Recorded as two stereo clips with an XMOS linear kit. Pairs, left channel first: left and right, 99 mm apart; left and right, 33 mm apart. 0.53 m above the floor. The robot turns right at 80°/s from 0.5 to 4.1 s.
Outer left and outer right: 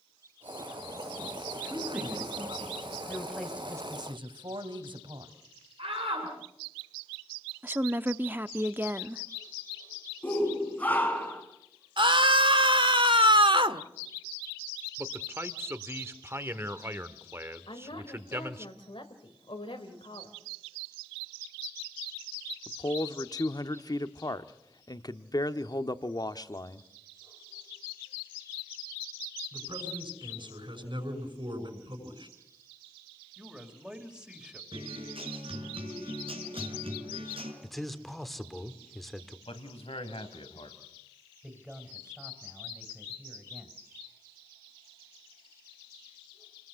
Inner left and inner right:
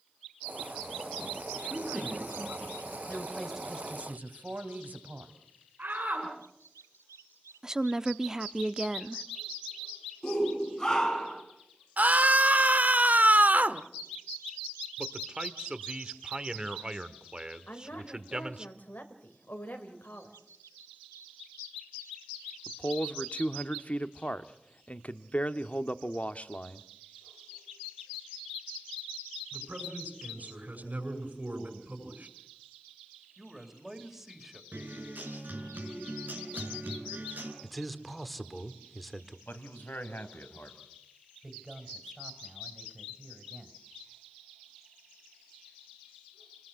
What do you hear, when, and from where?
1.5 s a man speaking: 20° left (ahead or behind), 7.5 m; by 3.0 s 80° right, 7.5 m
3.1 s a woman speaking: 155° left, 2.5 m; by 5.3 s 125° right, 2.5 m
5.8 s a shout: 70° right (ahead or behind), 7 m
7.6 s a woman speaking: 20° right (ahead or behind), 0.6 m
10.2 s a shout: 15° left (ahead or behind), 5 m
12.0 s a scream: 55° right (ahead or behind), 1.3 m
15.0 s a man speaking: 25° right (ahead or behind), 1.3 m
17.7 s a woman speaking: 65° left (ahead or behind), 3 m
22.7 s a man speaking: 40° left (ahead or behind), 1.0 m
29.5 s a man speaking: 55° right (ahead or behind), 6 m
33.4 s a man speaking: 10° right (ahead or behind), 2.5 m
34.7 s a guitar: 65° right (ahead or behind), 4.5 m
37.6 s a man speaking: centre (ahead or behind), 1.5 m
39.5 s a man speaking: 70° left (ahead or behind), 3 m
41.4 s a man speaking: 10° right (ahead or behind), 3 m